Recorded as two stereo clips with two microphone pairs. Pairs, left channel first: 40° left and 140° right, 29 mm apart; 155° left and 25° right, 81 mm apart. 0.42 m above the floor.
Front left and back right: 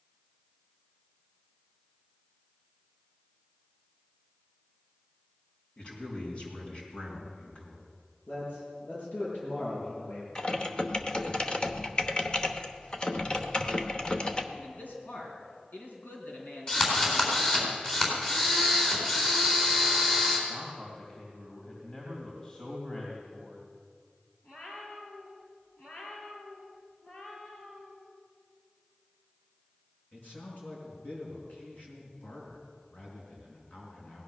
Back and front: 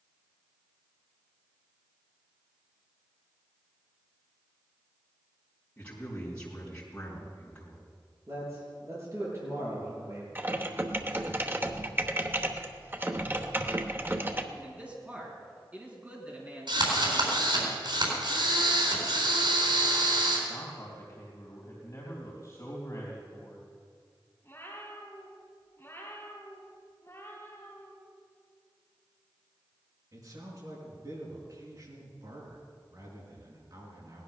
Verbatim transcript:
Let's let's do it tomorrow, Heatwave. And in this part, it is good that a man eats his vegetables. Don thought the kangaroo had never looked so grand before. Meow, meow, meow. It sounds like a bit of occasional barking rather than an out and out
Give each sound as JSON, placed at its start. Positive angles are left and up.
{"t": 5.8, "sound": "a man speaking", "azimuth_deg": 80, "distance_m": 3.5}
{"t": 8.3, "sound": "a man speaking", "azimuth_deg": 25, "distance_m": 6.5}
{"t": 10.3, "sound": "typing on a keyboard", "azimuth_deg": 10, "distance_m": 1.0}
{"t": 14.6, "sound": "a man speaking", "azimuth_deg": 45, "distance_m": 3.5}
{"t": 16.7, "sound": "a drill", "azimuth_deg": -15, "distance_m": 4.0}
{"t": 20.5, "sound": "a man speaking", "azimuth_deg": 105, "distance_m": 3.0}
{"t": 24.4, "sound": "a cat meowing", "azimuth_deg": 90, "distance_m": 4.0}
{"t": 30.1, "sound": "a man speaking", "azimuth_deg": 15, "distance_m": 4.0}